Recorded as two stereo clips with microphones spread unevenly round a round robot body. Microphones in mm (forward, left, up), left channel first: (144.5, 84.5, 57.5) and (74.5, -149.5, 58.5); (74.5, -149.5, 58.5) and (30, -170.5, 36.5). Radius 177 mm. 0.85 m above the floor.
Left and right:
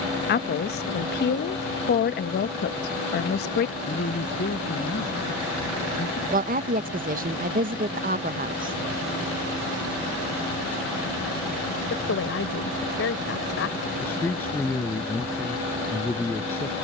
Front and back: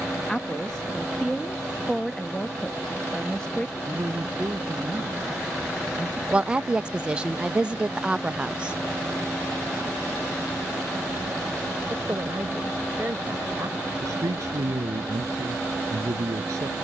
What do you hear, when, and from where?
0.3 s a woman speaking: 120° left
3.8 s a man speaking: 135° left
6.3 s a woman speaking: 145° right
11.9 s a woman speaking: 130° left
14.0 s a man speaking: 160° left